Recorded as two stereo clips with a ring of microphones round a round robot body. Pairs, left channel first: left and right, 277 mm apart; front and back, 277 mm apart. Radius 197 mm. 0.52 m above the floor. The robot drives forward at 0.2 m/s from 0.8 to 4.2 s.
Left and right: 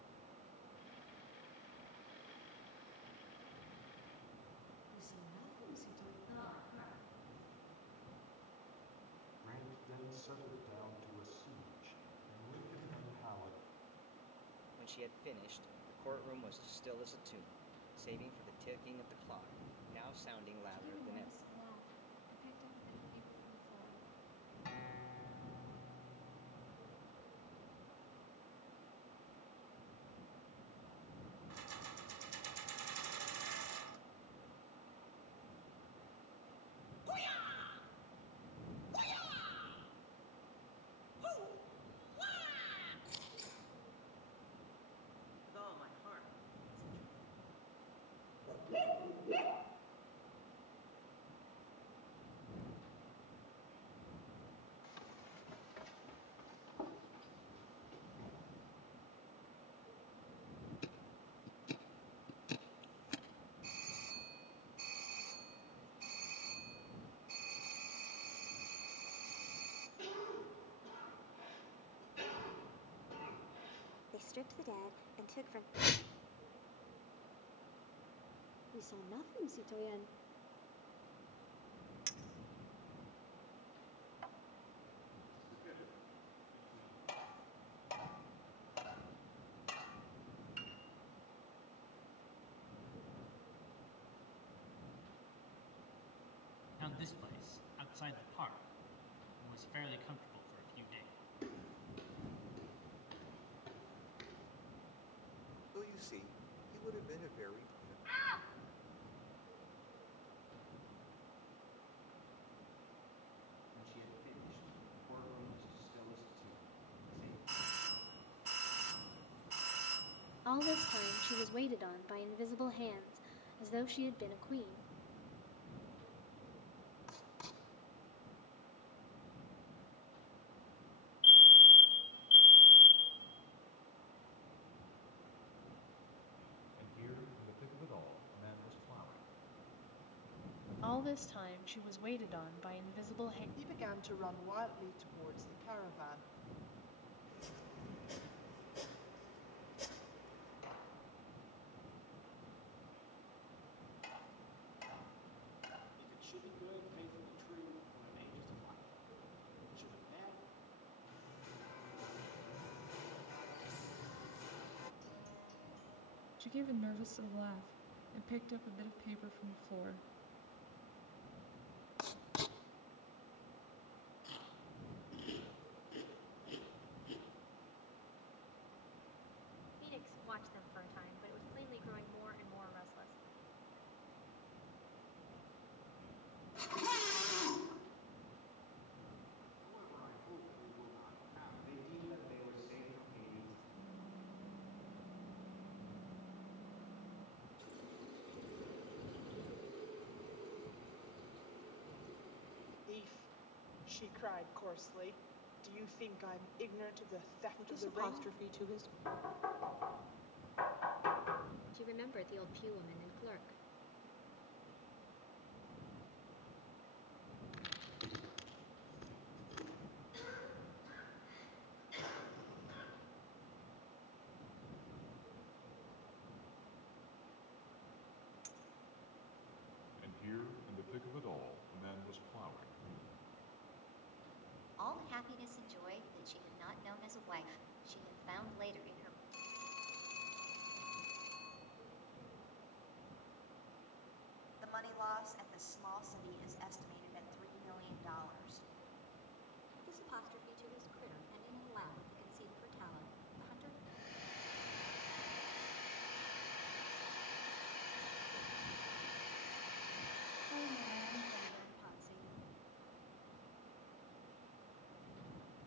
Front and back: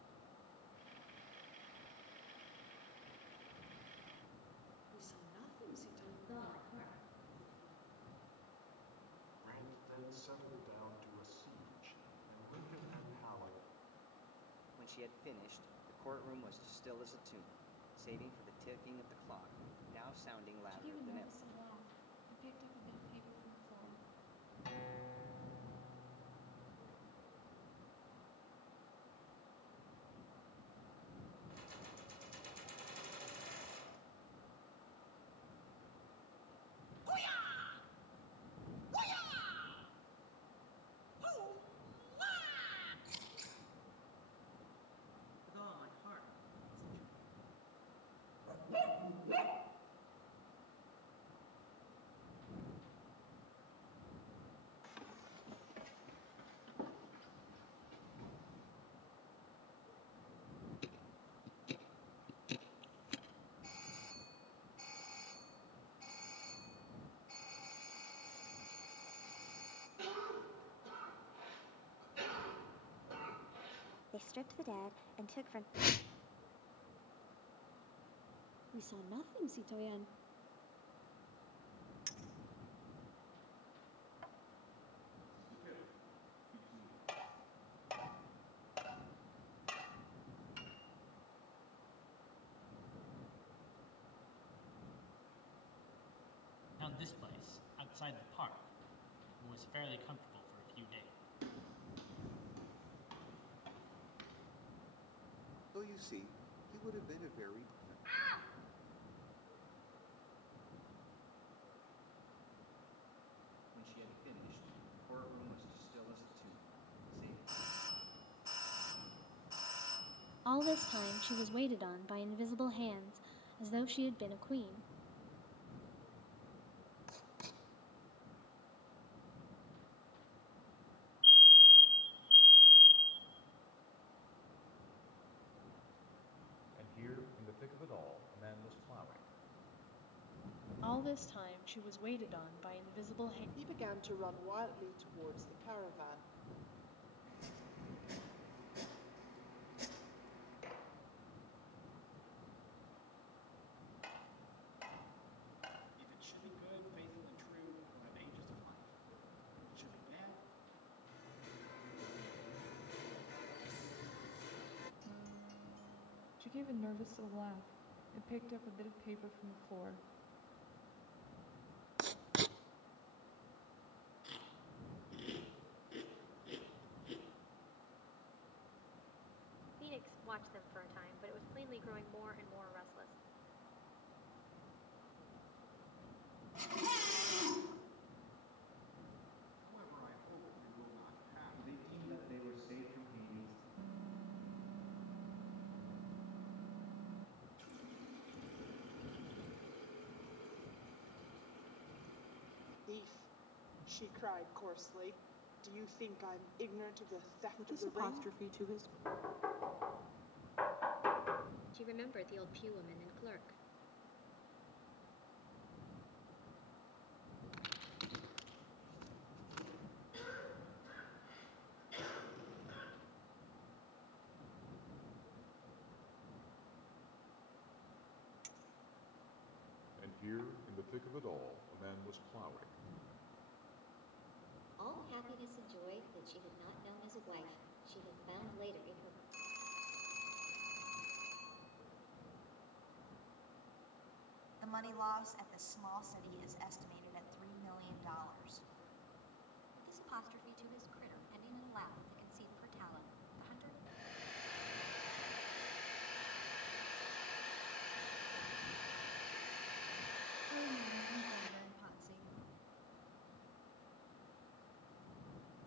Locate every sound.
4.9 s a woman speaking: 90° left, 6.5 m
6.2 s a woman speaking: 70° left, 8 m
9.4 s a man speaking: 155° left, 4.5 m
12.5 s a drawer: 160° left, 3 m
14.8 s a man speaking: 120° right, 0.7 m
20.7 s a woman speaking: 110° left, 4.5 m
24.6 s a guitar: 65° left, 2 m
31.5 s keys jangling: 115° right, 0.9 m
37.1 s a shout: 150° left, 3.5 m
43.0 s scissors: 150° left, 8.5 m
45.5 s a woman speaking: 130° left, 5.5 m
48.5 s a dog barking: 155° left, 3 m
54.8 s running footsteps: 90° left, 2 m; by 58.7 s 160° left, 4.5 m
60.8 s ticking: 50° left, 1.5 m
63.6 s a doorbell: 85° right, 1.8 m
70.0 s a cough: 160° left, 1.6 m
74.1 s a woman speaking: 80° left, 0.9 m
75.7 s a whoosh: 50° left, 0.7 m
78.7 s a woman speaking: 150° left, 0.7 m
82.1 s a clink: 130° right, 0.6 m
85.3 s a man speaking: 130° left, 9 m
87.1 s tapping: 85° left, 5.5 m
90.6 s a piano: 165° left, 4 m
96.8 s a man speaking: 70° left, 4 m
101.4 s footsteps: 165° left, 1.1 m; by 104.5 s 170° left, 3.5 m
105.7 s a man speaking: 120° left, 1.3 m
108.0 s a shout: 125° left, 3.5 m
113.7 s a man speaking: 155° left, 2.5 m
117.5 s a doorbell: 115° right, 1.9 m
120.5 s a woman speaking: 120° left, 0.7 m
127.1 s writing: 120° left, 2.5 m
131.2 s a fire alarm: 160° left, 2.5 m
136.8 s a man speaking: 85° left, 3 m
140.8 s a woman speaking: 45° left, 1.1 m
143.6 s a woman speaking: 110° left, 2 m
147.3 s chopping: 125° left, 6 m
150.6 s a gunshot: 65° left, 5 m
154.0 s tapping: 95° left, 8 m
156.0 s a man speaking: 140° left, 4.5 m
161.1 s singing: 55° left, 0.8 m
165.0 s a guitar: 125° left, 9 m
166.4 s a woman speaking: 95° right, 0.9 m
172.0 s writing: 125° left, 0.5 m
174.2 s chewing: 65° left, 5 m
179.8 s a woman speaking: 95° left, 2 m
186.6 s a scream: 115° left, 4.5 m
189.6 s a man speaking: 140° left, 3.5 m
191.6 s a man speaking: 130° left, 5 m
193.8 s typing on a keyboard: 165° left, 0.7 m
197.6 s a running tap: 145° left, 5.5 m
202.9 s a woman speaking: 105° left, 2 m
207.6 s a woman speaking: 100° left, 1.4 m
209.1 s knocking: 85° left, 1.2 m
211.7 s a woman speaking: 50° left, 1.9 m
217.5 s a crack: 155° left, 4.5 m
220.1 s a cough: 85° left, 8 m
222.0 s a drawer: 65° left, 6 m
228.4 s a clink: 160° right, 1.3 m
230.0 s a man speaking: 105° left, 2.0 m
234.8 s a woman speaking: 120° right, 1.3 m
239.3 s a phone ringing: 100° left, 5 m
244.6 s a woman speaking: straight behind, 2 m
249.8 s a woman speaking: 165° right, 1.5 m
253.9 s a hair dryer: 85° left, 6.5 m
260.5 s a woman speaking: 145° left, 3 m